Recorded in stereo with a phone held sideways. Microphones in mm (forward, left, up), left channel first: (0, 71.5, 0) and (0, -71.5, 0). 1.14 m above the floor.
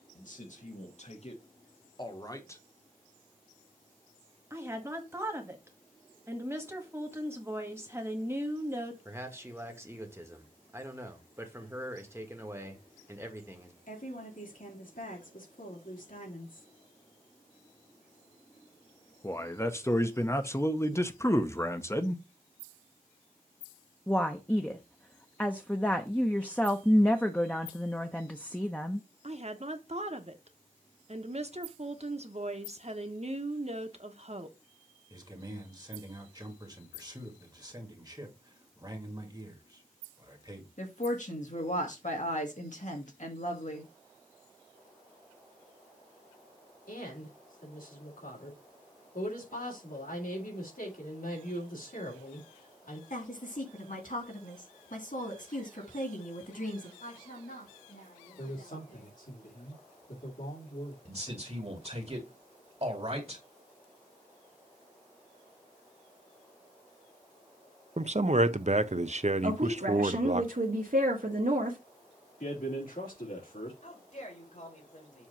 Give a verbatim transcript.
And since he won't take it, all right. I had not thought of it. And Mister Fulton's voice had a new note. Perhaps she lacks egotism. I don't know. But from her is taken away, and everything. Every one of these canvas bags was full of loose diamonds. Why, that story's been absolutely disproved, Rancid. Why, Edith, as for that, you yourself never go down to the North End to see them. I had not thought of it. And Mister Fulton's voice had a new note of hope. His command sending out jumpers in pursuit of the descending ship rang in my ears. But I paid. Their fortunes were watched by eyes intent and lovely. And, said Missus Micawber, though it is possible I may be mistaken in my view of the ceremony, I'm... That is the secret of my talkativeness, my sole excuse for plaguing you with the dreams of... I shall not marry. There was something, it seemed to him, with the wrong word. And since he won't take it, all right. From somewhere at the back of the shed, he a pushed forward a block. Which would be fair for the North. He had been entrusted at first. How dare you call me flimsy?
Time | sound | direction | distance
0.1 | a man speaking | 65° left (ahead or behind) | 1.8 m
4.5 | a woman speaking | 20° right (ahead or behind) | 1.8 m
9.1 | a man speaking | 20° right (ahead or behind) | 1.5 m
13.9 | a woman speaking | 75° left (ahead or behind) | 3.5 m
19.2 | a man speaking | 20° left (ahead or behind) | 0.8 m
24.1 | a woman speaking | 10° left (ahead or behind) | 0.7 m
29.2 | a woman speaking | 50° right (ahead or behind) | 1.0 m
35.1 | a man speaking | 30° right (ahead or behind) | 1.8 m
40.8 | a woman speaking | 60° left (ahead or behind) | 1.5 m
46.9 | a woman speaking | 75° left (ahead or behind) | 3.5 m
53.1 | a woman speaking | 65° left (ahead or behind) | 2.5 m
57.0 | a woman speaking | 70° left (ahead or behind) | 2.5 m
58.4 | a man speaking | 70° left (ahead or behind) | 2.5 m
61.0 | a man speaking | 45° right (ahead or behind) | 2.5 m
68.0 | a man speaking | 55° right (ahead or behind) | 0.6 m
69.4 | a woman speaking | 75° right (ahead or behind) | 1.6 m
72.4 | a man speaking | 75° left (ahead or behind) | 3.5 m
73.8 | a man speaking | 60° left (ahead or behind) | 3 m